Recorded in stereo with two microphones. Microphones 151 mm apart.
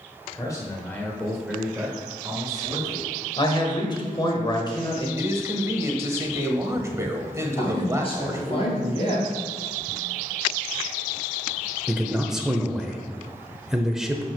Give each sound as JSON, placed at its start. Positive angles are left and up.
{"t": 0.3, "sound": "a man speaking", "side_deg": 25, "distance_m": 1.5}
{"t": 3.4, "sound": "a man speaking", "side_deg": 30, "distance_m": 1.6}
{"t": 5.2, "sound": "a man speaking", "side_deg": -20, "distance_m": 1.3}
{"t": 7.6, "sound": "a man speaking", "side_deg": 40, "distance_m": 2.5}
{"t": 11.9, "sound": "a man speaking", "side_deg": -5, "distance_m": 0.8}